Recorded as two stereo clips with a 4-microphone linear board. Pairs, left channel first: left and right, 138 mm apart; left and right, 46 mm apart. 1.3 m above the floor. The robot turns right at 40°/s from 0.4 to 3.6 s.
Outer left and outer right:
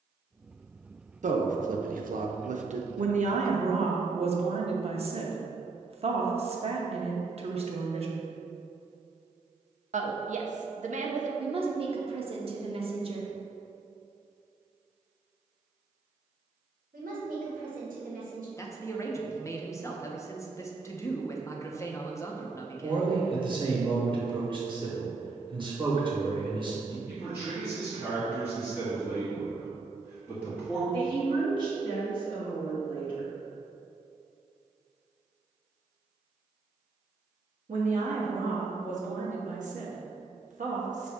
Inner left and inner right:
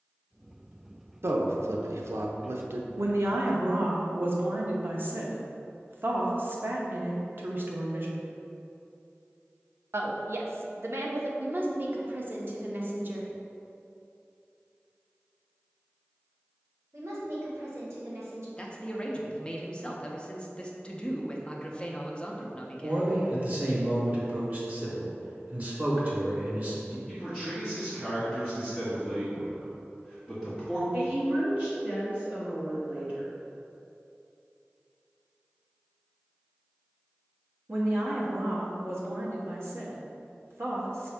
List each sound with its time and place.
1.2 s a man speaking: 60° right (ahead or behind), 0.5 m; by 2.9 s 55° right (ahead or behind), 0.5 m
3.0 s a woman speaking: 70° right (ahead or behind), 0.7 m; by 8.3 s 50° right (ahead or behind), 0.7 m
9.9 s a woman speaking: 65° right (ahead or behind), 0.6 m
11.4 s a woman speaking: 45° right (ahead or behind), 0.7 m
16.9 s a woman speaking: 85° right, 1.4 m
18.6 s a man speaking: 20° left (ahead or behind), 0.6 m
22.8 s a man speaking: 35° right (ahead or behind), 1.0 m
27.1 s a man speaking: 15° right (ahead or behind), 1.0 m
30.9 s a woman speaking: 35° right (ahead or behind), 1.7 m
37.7 s a woman speaking: 65° right (ahead or behind), 1.1 m